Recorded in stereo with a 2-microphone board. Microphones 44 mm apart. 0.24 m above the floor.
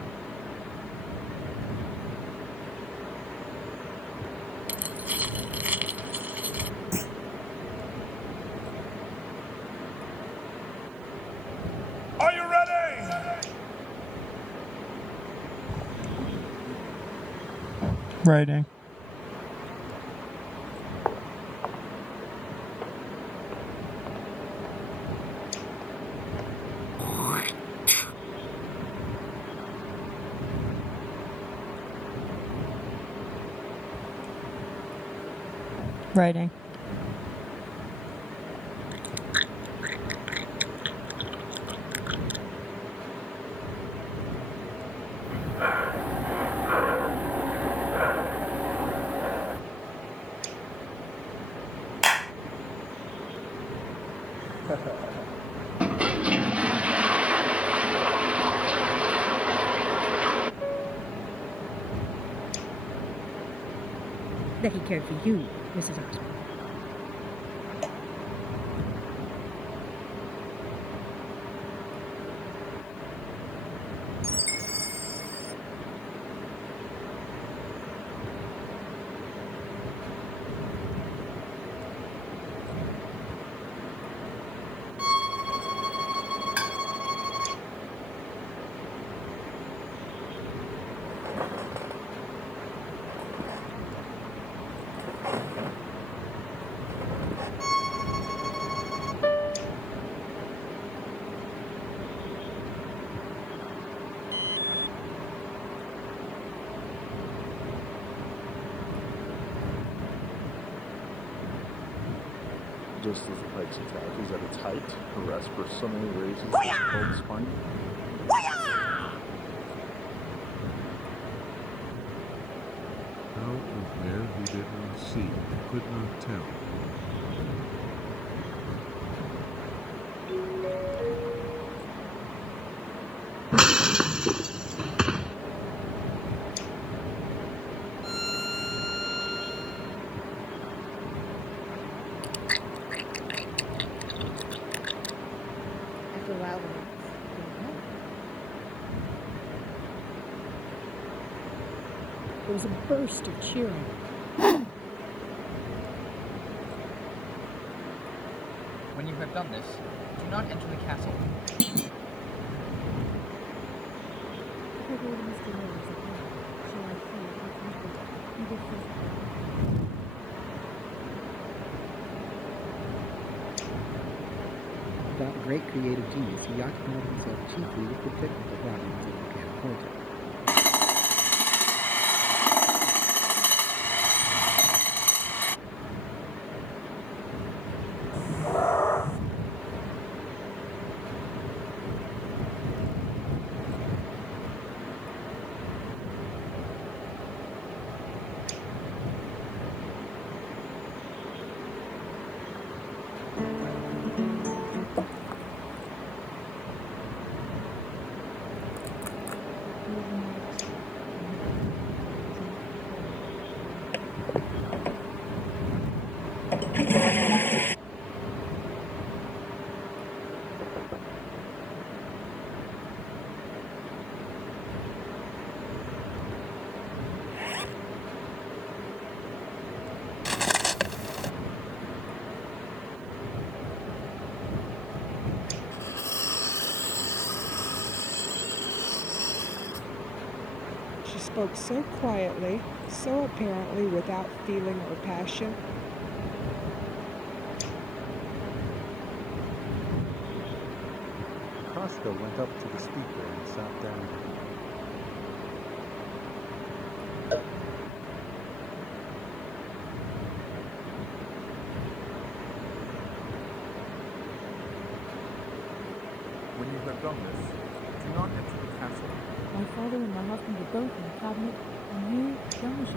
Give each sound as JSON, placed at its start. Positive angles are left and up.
{"t": 4.7, "sound": "keys jangling", "side_deg": -40}
{"t": 6.9, "sound": "a clunk", "side_deg": -85}
{"t": 12.2, "sound": "a shout", "side_deg": -10}
{"t": 15.7, "sound": "writing", "side_deg": -25}
{"t": 21.1, "sound": "footsteps", "side_deg": 30}
{"t": 27.0, "sound": "throat clearing", "side_deg": 40}
{"t": 33.9, "sound": "writing", "side_deg": -5}
{"t": 38.9, "sound": "chewing", "side_deg": -40}
{"t": 45.2, "sound": "breathing", "side_deg": -35}
{"t": 52.0, "sound": "a clap", "side_deg": 0}
{"t": 54.4, "sound": "laughter", "side_deg": -85}
{"t": 55.8, "sound": "a toilet flushing", "side_deg": -25}
{"t": 60.6, "sound": "a piano", "side_deg": 35}
{"t": 64.6, "sound": "a woman speaking", "side_deg": -30}
{"t": 67.8, "sound": "dripping", "side_deg": -10}
{"t": 74.2, "sound": "a chime", "side_deg": -65}
{"t": 83.3, "sound": "a cupboard door", "side_deg": -30}
{"t": 85.0, "sound": "a violin", "side_deg": -30}
{"t": 86.6, "sound": "dishes clattering", "side_deg": -35}
{"t": 91.0, "sound": "a squeak", "side_deg": -85}
{"t": 97.6, "sound": "a violin", "side_deg": 5}
{"t": 99.2, "sound": "a piano", "side_deg": 60}
{"t": 104.3, "sound": "an alarm", "side_deg": -75}
{"t": 113.0, "sound": "a man speaking", "side_deg": 35}
{"t": 116.5, "sound": "a shout", "side_deg": 15}
{"t": 123.3, "sound": "a man speaking", "side_deg": -5}
{"t": 130.3, "sound": "a doorbell", "side_deg": -30}
{"t": 133.5, "sound": "breaking glass", "side_deg": -15}
{"t": 138.0, "sound": "a violin", "side_deg": 0}
{"t": 142.2, "sound": "chewing", "side_deg": 35}
{"t": 146.1, "sound": "a woman speaking", "side_deg": 15}
{"t": 152.5, "sound": "a woman speaking", "side_deg": -45}
{"t": 154.4, "sound": "a whoosh", "side_deg": 30}
{"t": 158.9, "sound": "a man speaking", "side_deg": 25}
{"t": 161.6, "sound": "a clunk", "side_deg": -25}
{"t": 164.8, "sound": "a woman speaking", "side_deg": 55}
{"t": 175.1, "sound": "a man speaking", "side_deg": -35}
{"t": 180.5, "sound": "hammering", "side_deg": 55}
{"t": 188.1, "sound": "a cat meowing", "side_deg": 65}
{"t": 203.4, "sound": "a guitar", "side_deg": -45}
{"t": 205.0, "sound": "dripping", "side_deg": 70}
{"t": 209.9, "sound": "a woman speaking", "side_deg": -20}
{"t": 213.9, "sound": "a toilet flushing", "side_deg": 50}
{"t": 220.6, "sound": "knocking", "side_deg": -85}
{"t": 227.2, "sound": "a zipper", "side_deg": -50}
{"t": 230.2, "sound": "cutlery clinking", "side_deg": 0}
{"t": 235.7, "sound": "cutlery clinking", "side_deg": 80}
{"t": 241.1, "sound": "a woman speaking", "side_deg": 10}
{"t": 251.6, "sound": "a man speaking", "side_deg": -75}
{"t": 257.3, "sound": "a cowbell", "side_deg": -45}
{"t": 266.6, "sound": "a man speaking", "side_deg": -70}
{"t": 269.5, "sound": "a woman speaking", "side_deg": 50}